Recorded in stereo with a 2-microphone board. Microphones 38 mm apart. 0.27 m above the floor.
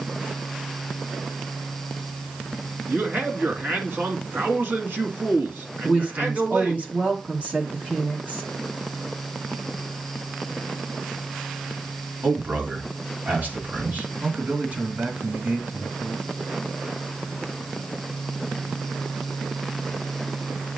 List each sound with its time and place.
2.9 s a man speaking: 60° right (ahead or behind), 2 m
5.8 s a woman speaking: 40° right (ahead or behind), 1.4 m
12.2 s a man speaking: 55° right (ahead or behind), 2.0 m
14.2 s a man speaking: 50° right (ahead or behind), 2 m